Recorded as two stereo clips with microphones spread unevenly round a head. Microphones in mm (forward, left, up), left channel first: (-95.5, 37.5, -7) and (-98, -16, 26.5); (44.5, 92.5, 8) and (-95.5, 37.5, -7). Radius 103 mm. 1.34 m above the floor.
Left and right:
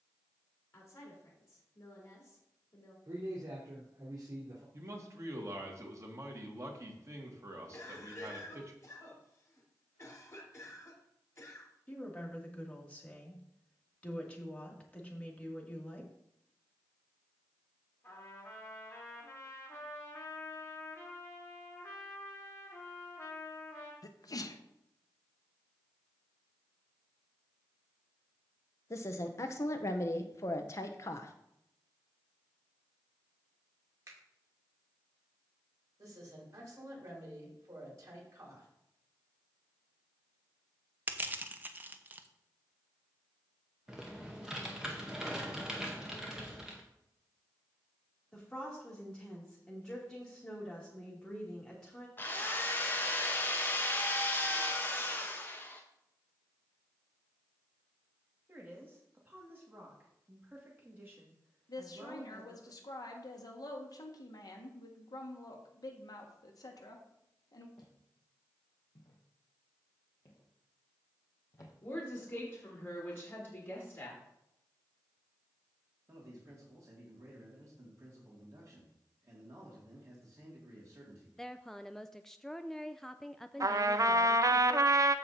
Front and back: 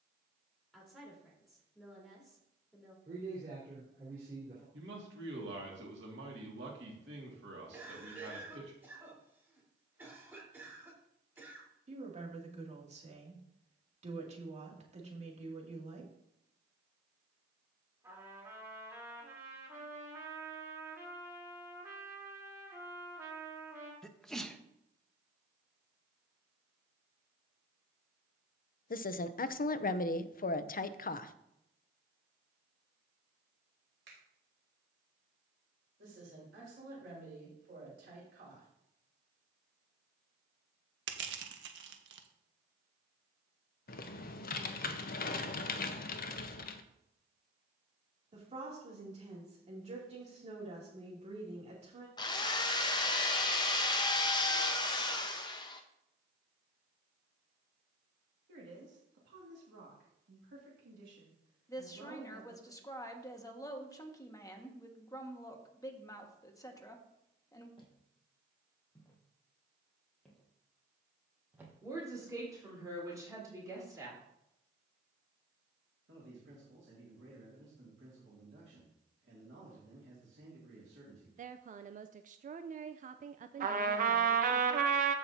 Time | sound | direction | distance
0.7 | a woman speaking | 110° left | 4 m
3.0 | a man speaking | 105° right | 3.5 m
4.7 | a man speaking | 115° right | 2 m
7.7 | a cough | 125° left | 4 m
11.9 | a woman speaking | 155° left | 2.5 m
18.0 | a trumpet | 130° left | 3.5 m
24.0 | a sneeze | 105° left | 1.1 m
28.9 | a woman speaking | 55° left | 0.7 m
34.1 | a finger snap | 110° right | 2.5 m
36.0 | a woman speaking | 120° right | 5 m
41.1 | crushing | 140° right | 1.0 m
43.9 | typing on a keyboard | 20° left | 0.7 m
48.3 | a woman speaking | 160° left | 3 m
52.2 | a drill | 15° right | 0.5 m
58.5 | a woman speaking | 145° right | 2 m
61.7 | a woman speaking | 90° left | 1.6 m
67.8 | footsteps | 75° left | 3.5 m
71.8 | a woman speaking | 135° left | 4 m
76.1 | a man speaking | 115° right | 2.5 m
81.4 | a woman speaking | 165° left | 0.5 m
83.6 | a trumpet | 135° right | 0.7 m